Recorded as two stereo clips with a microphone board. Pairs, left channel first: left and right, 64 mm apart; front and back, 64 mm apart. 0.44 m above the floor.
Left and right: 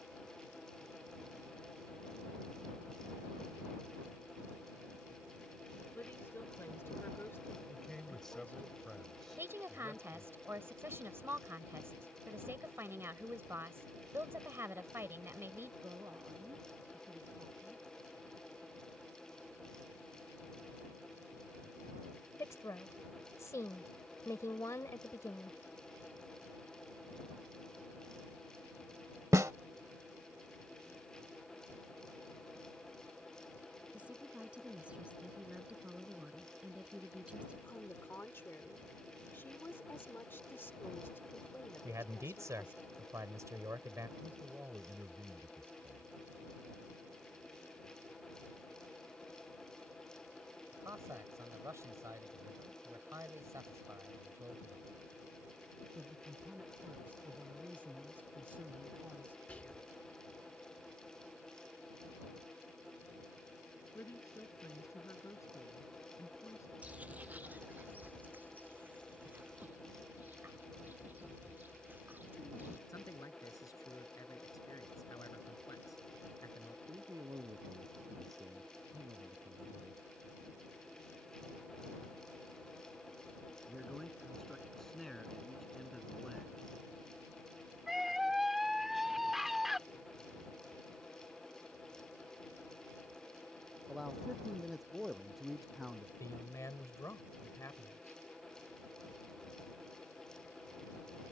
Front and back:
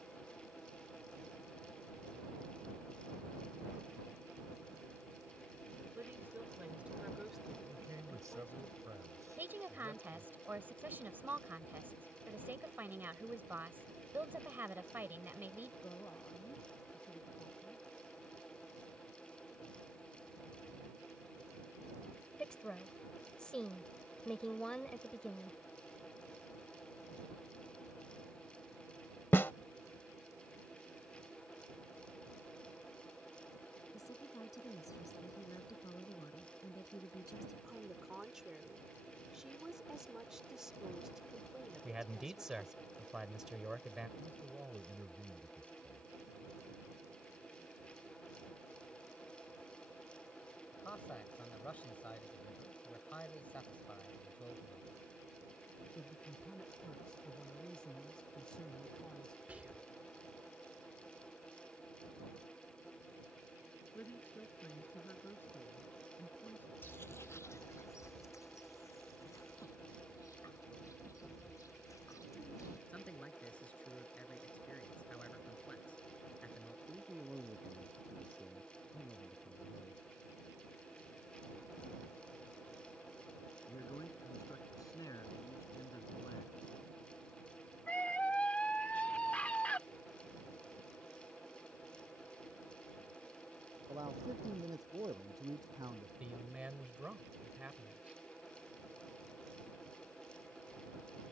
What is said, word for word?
Staging a contest, or a succession of small contests, for the sake of finding out who is boss, builds up a habit of fighting that may lead... Go on. Fixed row. Scene. Making one at the beginning. He said goodbye to the mistress that he loved to follow the water, and that he would be trusted. On the contrary, she was as much disposed to complain of it. He had indeed, sir, replied Mister York, advancing. Mister Waller intervened at this point. The Cossacks on the Russian side of the river were highly satisfied and drove away. Of the component parts of our reasonings concerning the cause. Livingston turns to her ghost game and points it. Something like this is true of every experience, however complex. At the most, leave me alone with all this stupid story. I know how to climb hills. We are going to construct a snare at each end of the ledge. Allow fifteen minutes boiling to each pound of... The young man was drunk with happiness.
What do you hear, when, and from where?
5.9 s a woman speaking: 135° left; by 8.7 s 30° left
7.7 s a man speaking: 170° left
9.4 s a woman speaking: 130° right
15.8 s a woman speaking: 50° right
22.4 s a woman speaking: 70° left
29.3 s a snare drum: 55° right
33.9 s a woman speaking: 20° right
37.6 s a woman speaking: 105° left
41.8 s a man speaking: 105° right
44.2 s a man speaking: 135° right
50.7 s a man speaking: 65° right
56.0 s a man speaking: 65° right
59.5 s whispering: 135° left
63.9 s a woman speaking: 55° left
66.8 s footsteps: 30° right
72.9 s a man speaking: 70° left
76.9 s a man speaking: 105° right
83.7 s a man speaking: 5° left
87.9 s a scream: 10° right
93.9 s a man speaking: straight behind
96.2 s a man speaking: 110° left